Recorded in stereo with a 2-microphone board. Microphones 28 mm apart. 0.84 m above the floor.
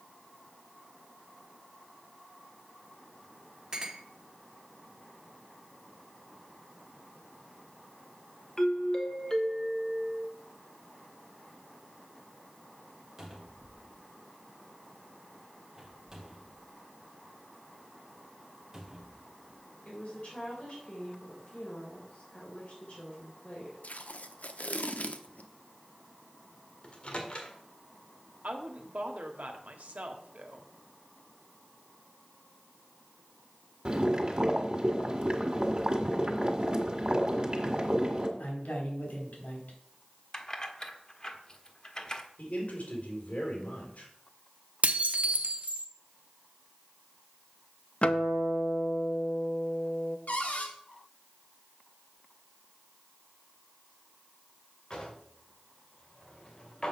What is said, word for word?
It was a childish game of funerals at which the children played. I wouldn't bother about it myself, though. I'm dining with him tonight. He interested you very much.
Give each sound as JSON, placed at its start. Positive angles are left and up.
{"t": 3.7, "sound": "a clink", "side_deg": -35, "distance_m": 1.1}
{"t": 8.6, "sound": "a doorbell", "side_deg": 30, "distance_m": 1.4}
{"t": 13.2, "sound": "a cupboard door", "side_deg": -10, "distance_m": 2.5}
{"t": 19.9, "sound": "a woman speaking", "side_deg": 60, "distance_m": 3.5}
{"t": 23.8, "sound": "tape being pulled", "side_deg": 70, "distance_m": 0.7}
{"t": 26.8, "sound": "a microwave", "side_deg": 50, "distance_m": 1.7}
{"t": 28.4, "sound": "a woman speaking", "side_deg": -75, "distance_m": 1.5}
{"t": 33.9, "sound": "boiling", "side_deg": -40, "distance_m": 1.6}
{"t": 38.4, "sound": "a man speaking", "side_deg": 85, "distance_m": 3.5}
{"t": 40.3, "sound": "keys jangling", "side_deg": 25, "distance_m": 1.1}
{"t": 42.4, "sound": "a man speaking", "side_deg": 75, "distance_m": 3.5}
{"t": 44.8, "sound": "dishes clattering", "side_deg": -60, "distance_m": 0.9}
{"t": 48.0, "sound": "a guitar", "side_deg": 50, "distance_m": 0.8}
{"t": 50.3, "sound": "a cupboard door", "side_deg": 75, "distance_m": 1.7}
{"t": 54.9, "sound": "a drawer", "side_deg": 35, "distance_m": 2.0}